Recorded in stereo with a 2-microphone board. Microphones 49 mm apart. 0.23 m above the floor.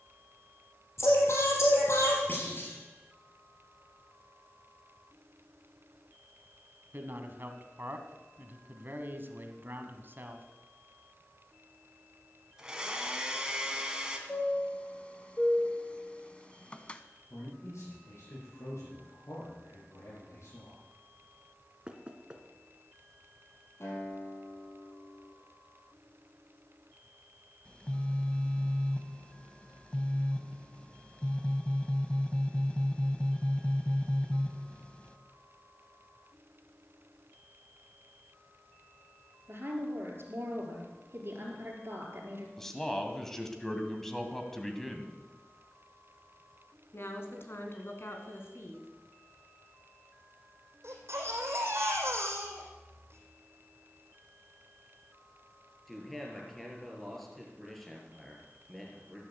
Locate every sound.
1.0 s singing: 70° left (ahead or behind), 3.5 m
2.3 s a clunk: 45° left (ahead or behind), 5.5 m
6.9 s a man speaking: 45° right (ahead or behind), 1.8 m
12.6 s a blender: 15° right (ahead or behind), 2 m
14.3 s a chime: 25° left (ahead or behind), 1.0 m
17.3 s a man speaking: 75° left (ahead or behind), 5.5 m
21.9 s knocking: 20° right (ahead or behind), 1.8 m
23.8 s a guitar: 65° left (ahead or behind), 5 m
27.6 s a phone buzzing: 25° left (ahead or behind), 1.2 m
39.5 s a woman speaking: 50° right (ahead or behind), 4.5 m
42.6 s a man speaking: 10° left (ahead or behind), 1.8 m
46.9 s a woman speaking: 60° left (ahead or behind), 3 m
50.8 s a baby crying: 65° right (ahead or behind), 4 m
55.9 s a man speaking: centre (ahead or behind), 4 m